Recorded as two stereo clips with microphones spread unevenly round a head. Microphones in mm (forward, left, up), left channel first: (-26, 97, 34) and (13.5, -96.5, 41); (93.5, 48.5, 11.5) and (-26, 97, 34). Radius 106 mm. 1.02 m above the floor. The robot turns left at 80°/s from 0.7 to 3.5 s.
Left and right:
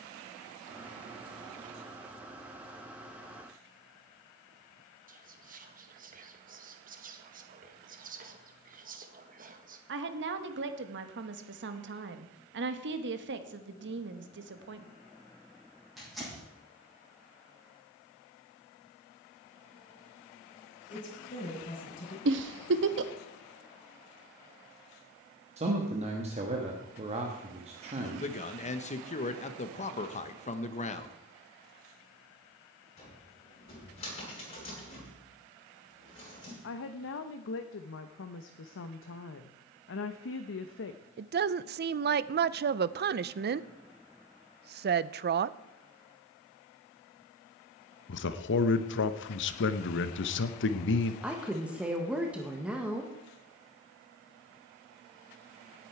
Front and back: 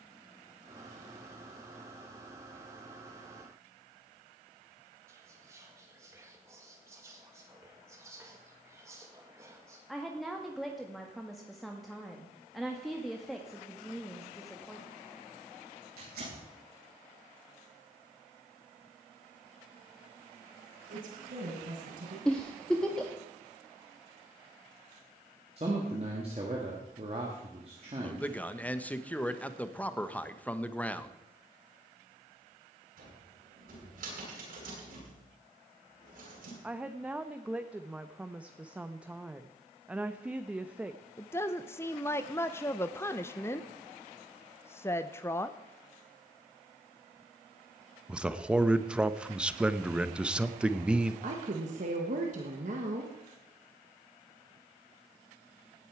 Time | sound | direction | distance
5.1 | whispering | 125° right | 1.7 m
9.9 | a woman speaking | 110° right | 1.3 m
16.0 | tearing paper | 170° right | 9.5 m
20.9 | a woman speaking | 155° left | 8.5 m
22.2 | a giggle | 110° right | 0.8 m
25.6 | a man speaking | 140° right | 1.4 m
28.0 | a man speaking | 50° left | 1.2 m
33.0 | a cupboard door | 160° left | 9.5 m
36.6 | a woman speaking | 75° left | 0.8 m
41.2 | a woman speaking | 80° right | 0.5 m
48.1 | a man speaking | 75° left | 0.8 m
51.2 | a woman speaking | 165° right | 1.5 m